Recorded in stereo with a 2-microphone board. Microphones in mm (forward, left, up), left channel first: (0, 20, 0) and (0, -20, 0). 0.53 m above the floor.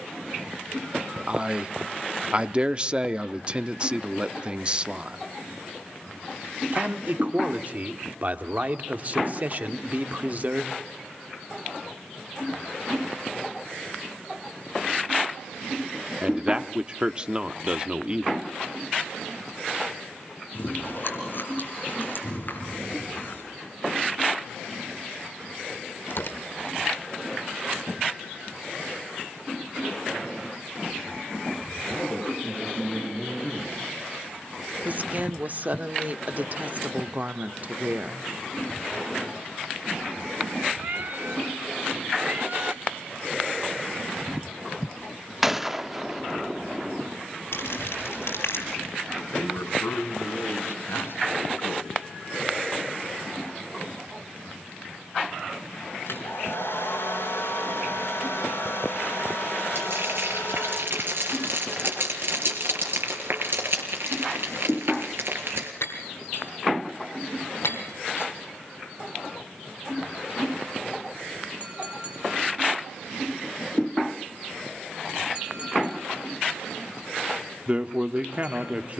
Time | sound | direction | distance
1.3 | a man speaking | 20° right (ahead or behind) | 0.6 m
6.7 | a man speaking | 35° right (ahead or behind) | 1.4 m
16.2 | a man speaking | 20° right (ahead or behind) | 0.8 m
20.5 | chewing | 55° left (ahead or behind) | 4.5 m
26.1 | tearing paper | 65° left (ahead or behind) | 0.7 m
31.9 | a man speaking | 5° left (ahead or behind) | 10 m
34.9 | a woman speaking | 40° right (ahead or behind) | 0.9 m
40.8 | a cat meowing | 55° right (ahead or behind) | 1.2 m
45.4 | a gunshot | 5° right (ahead or behind) | 0.5 m
47.5 | crumpling | 75° left (ahead or behind) | 8 m
49.2 | a man speaking | 70° left (ahead or behind) | 4.5 m
56.1 | a hair dryer | 70° left (ahead or behind) | 7 m
59.8 | frying | 60° right (ahead or behind) | 3.5 m
65.8 | breaking glass | 80° left | 2.5 m
71.6 | a clink | 25° right (ahead or behind) | 9 m
77.7 | a man speaking | 30° right (ahead or behind) | 1.2 m